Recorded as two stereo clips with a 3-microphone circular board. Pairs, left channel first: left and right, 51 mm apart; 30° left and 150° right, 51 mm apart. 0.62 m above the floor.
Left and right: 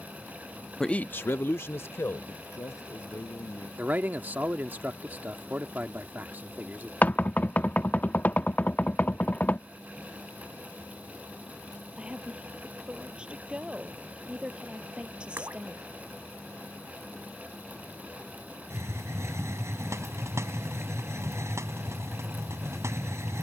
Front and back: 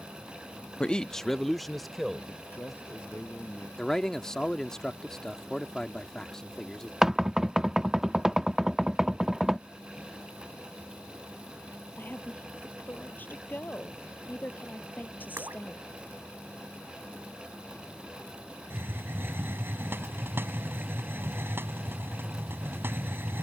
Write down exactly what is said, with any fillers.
For each revolutionist killed, just as they will need. The writing of solid instructive stuff fortified by facts and figures. I haven't the courage to go. Neither can I think to stay.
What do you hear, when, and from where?
0.8 s a man speaking: 20° left; by 3.2 s 125° left
2.3 s a man speaking: 80° left
3.8 s a man speaking: 45° right
7.0 s knocking: 135° left
12.0 s a woman speaking: 20° right
15.4 s dripping: 135° right
18.7 s a hiss: 110° right